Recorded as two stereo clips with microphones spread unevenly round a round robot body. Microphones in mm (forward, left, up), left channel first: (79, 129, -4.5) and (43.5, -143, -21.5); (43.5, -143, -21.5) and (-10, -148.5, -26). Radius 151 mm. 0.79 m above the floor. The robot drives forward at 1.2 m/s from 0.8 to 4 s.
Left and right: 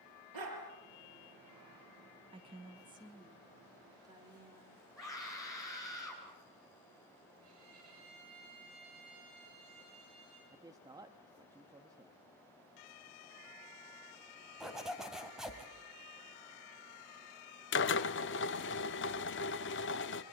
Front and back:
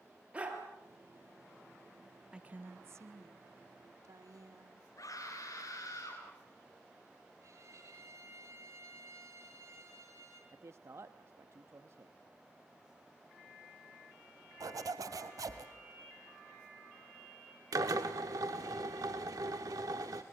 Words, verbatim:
I cannot see you. At the start, fighting for his life.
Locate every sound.
0.3 s a dog barking: 105° right, 5 m
2.3 s a woman speaking: 130° right, 0.7 m; by 4.9 s 175° right, 2.5 m
5.0 s a scream: 10° right, 8 m
7.4 s a violin: 145° right, 9.5 m
10.5 s a man speaking: 170° right, 0.8 m
14.6 s a zipper: 175° left, 1.6 m
17.7 s a drill: 140° left, 0.7 m